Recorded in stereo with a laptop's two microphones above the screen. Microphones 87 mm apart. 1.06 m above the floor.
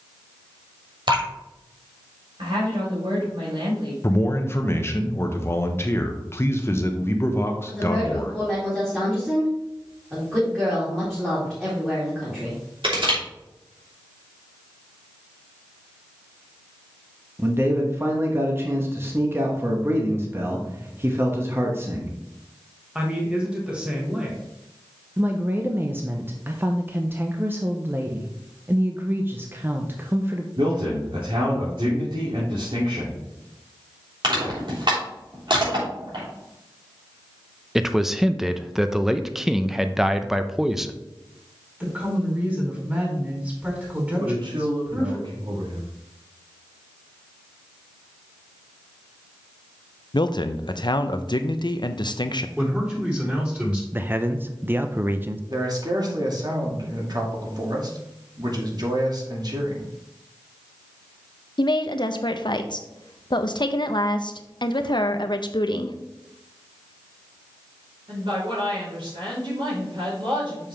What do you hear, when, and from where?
1.1 s dripping: 65° right (ahead or behind), 2 m
2.4 s a woman speaking: 75° right (ahead or behind), 3.5 m
4.0 s a man speaking: 30° left (ahead or behind), 1.1 m
7.7 s a woman speaking: 10° right (ahead or behind), 2.5 m
12.8 s crushing: 80° right, 3 m
17.4 s a man speaking: 30° right (ahead or behind), 1.0 m
22.9 s a man speaking: 10° right (ahead or behind), 1.5 m
25.2 s a woman speaking: 25° right (ahead or behind), 0.7 m
30.6 s a man speaking: 75° right (ahead or behind), 2.5 m
34.2 s crushing: 65° right (ahead or behind), 3.5 m
37.8 s a man speaking: 5° right (ahead or behind), 0.7 m
41.8 s a woman speaking: 15° right (ahead or behind), 4 m
44.2 s a man speaking: 65° right (ahead or behind), 2.5 m
50.1 s a man speaking: 60° left (ahead or behind), 0.6 m
52.6 s a man speaking: 15° right (ahead or behind), 3 m
53.9 s a man speaking: 25° right (ahead or behind), 0.5 m
55.5 s a man speaking: 50° right (ahead or behind), 2 m
61.6 s a woman speaking: 60° left (ahead or behind), 0.6 m
68.1 s a woman speaking: 70° right (ahead or behind), 4 m